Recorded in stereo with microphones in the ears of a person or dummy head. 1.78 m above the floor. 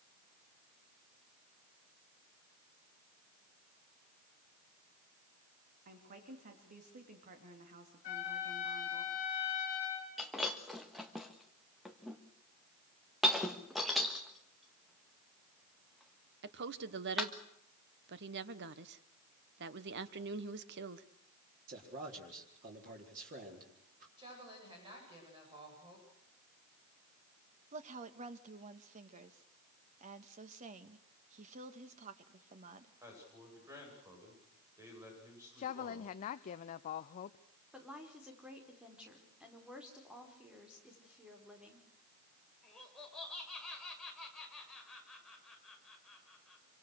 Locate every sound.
5.8 s a woman speaking: 40° right (ahead or behind), 2.5 m
8.0 s a trumpet: 50° left (ahead or behind), 5.5 m
10.2 s breaking glass: 5° left (ahead or behind), 1.4 m
16.4 s a woman speaking: 65° right (ahead or behind), 1.4 m
21.7 s a man speaking: 50° right (ahead or behind), 4 m
24.2 s a woman speaking: 20° right (ahead or behind), 9 m
27.7 s a woman speaking: 40° right (ahead or behind), 1.6 m
33.0 s a man speaking: 10° right (ahead or behind), 9.5 m
35.6 s a woman speaking: 45° left (ahead or behind), 0.7 m
37.7 s a woman speaking: centre (ahead or behind), 4.5 m
42.6 s laughter: 10° left (ahead or behind), 6.5 m